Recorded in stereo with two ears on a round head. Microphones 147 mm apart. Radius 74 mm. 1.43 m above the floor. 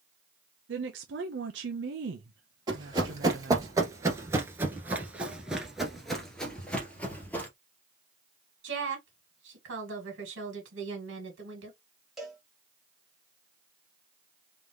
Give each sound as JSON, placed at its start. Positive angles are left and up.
{"t": 0.7, "sound": "a woman speaking", "side_deg": -70, "distance_m": 0.8}
{"t": 2.7, "sound": "running footsteps", "side_deg": -25, "distance_m": 1.9}
{"t": 8.6, "sound": "a woman speaking", "side_deg": -80, "distance_m": 2.0}
{"t": 12.2, "sound": "a cowbell", "side_deg": 0, "distance_m": 1.3}